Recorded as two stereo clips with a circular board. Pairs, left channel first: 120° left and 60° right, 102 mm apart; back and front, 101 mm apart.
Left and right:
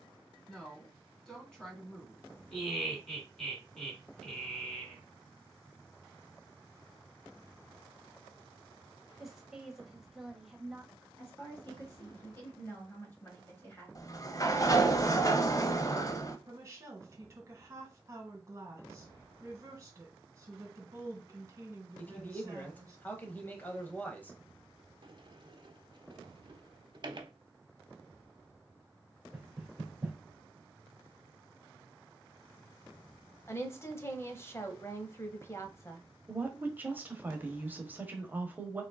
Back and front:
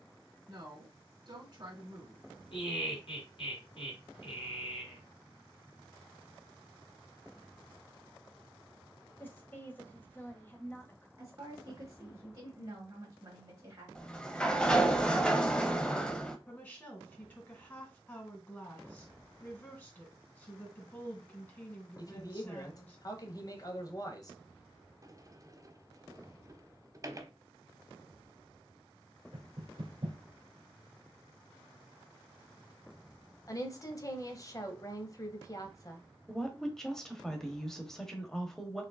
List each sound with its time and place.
0.5 s a woman speaking: 40° left, 3 m
2.5 s laughter: 155° right, 2.5 m
9.2 s a woman speaking: 145° right, 1.2 m
11.2 s a woman speaking: 50° left, 3.5 m
13.9 s a sliding door: 105° left, 0.7 m
16.5 s a woman speaking: 115° right, 2 m
22.0 s a man speaking: straight behind, 1.2 m
25.0 s a sliding door: 45° right, 0.9 m
29.3 s knocking: 30° left, 3 m
33.5 s a woman speaking: 160° left, 1.1 m
36.3 s a woman speaking: 100° right, 1.1 m